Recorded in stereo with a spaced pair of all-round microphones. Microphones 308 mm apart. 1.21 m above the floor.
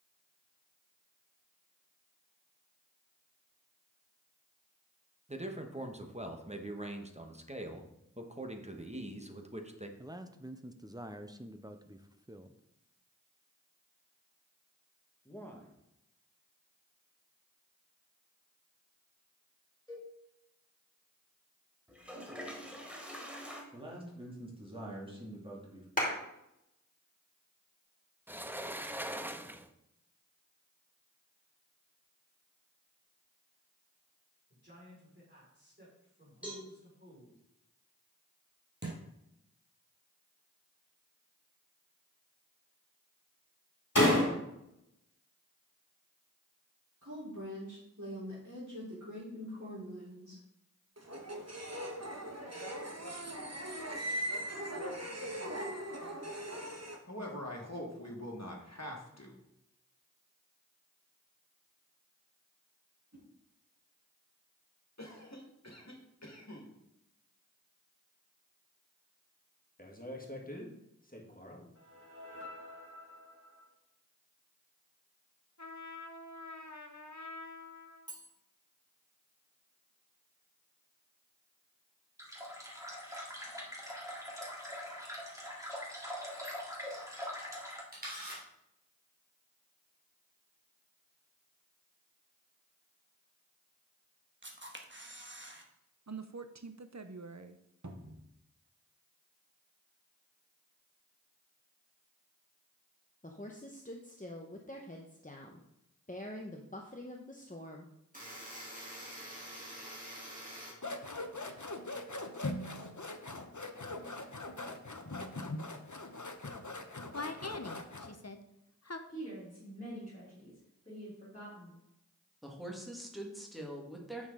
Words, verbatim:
The different forms of wealth may be arranged on a scale according to the ease with which they. At last Vincent's desire seemed about to be fulfilled. Why? At last Vincent's desire seemed about to be fulfilled. The giant with the axe stepped from hose to hose. Cold Branch lay on the edge of the Grapen cornlands. However, I hope we will not have to. As I expected, said Quarrel. On the fourteenth of February, the horses stood still with their heads down, bearing the buffeting of the storm. Why, Annie, she said. How Peter had seen many tragedies, but he had forgotten. The horses stood still with their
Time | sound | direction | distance
5.3 | a man speaking | 20° right (ahead or behind) | 1.0 m
10.0 | a man speaking | 10° right (ahead or behind) | 0.6 m
15.2 | a man speaking | 5° left (ahead or behind) | 1.5 m
19.9 | a cowbell | 15° left (ahead or behind) | 2.5 m
21.9 | a toilet flushing | 5° right (ahead or behind) | 1.8 m
23.7 | a man speaking | 15° right (ahead or behind) | 2.5 m
26.0 | a clap | 25° left (ahead or behind) | 2.5 m
28.3 | a sliding door | 5° right (ahead or behind) | 0.5 m
34.5 | a man speaking | 35° right (ahead or behind) | 4.5 m
36.4 | a cowbell | 5° right (ahead or behind) | 4 m
38.8 | a thud | 35° right (ahead or behind) | 3 m
44.0 | a door slam | 75° left (ahead or behind) | 1.7 m
47.0 | a woman speaking | 65° right (ahead or behind) | 4 m
51.0 | a squeak | 55° right (ahead or behind) | 1.1 m
57.1 | a man speaking | 55° left (ahead or behind) | 1.6 m
63.1 | a whoosh | 60° right (ahead or behind) | 3.5 m
65.0 | a cough | 60° left (ahead or behind) | 1.7 m
69.8 | a man speaking | 25° left (ahead or behind) | 1.8 m
71.8 | a whoosh | 70° right (ahead or behind) | 4.5 m
75.6 | a trumpet | 65° left (ahead or behind) | 0.8 m
78.1 | cutlery clinking | 15° right (ahead or behind) | 1.3 m
82.2 | a running tap | 10° right (ahead or behind) | 2 m
87.9 | a camera shutter | 30° right (ahead or behind) | 3.5 m
94.4 | a camera shutter | 35° right (ahead or behind) | 1.1 m
96.1 | a woman speaking | 60° right (ahead or behind) | 0.5 m
97.8 | a cupboard door | 65° right (ahead or behind) | 0.9 m
103.2 | a woman speaking | 25° left (ahead or behind) | 0.7 m
108.1 | a buzzer | 25° right (ahead or behind) | 3 m
110.8 | scissors | 70° left (ahead or behind) | 0.7 m
117.1 | a woman speaking | 55° left (ahead or behind) | 0.6 m
119.1 | a woman speaking | 25° left (ahead or behind) | 2.5 m
122.4 | a woman speaking | centre (ahead or behind) | 1.8 m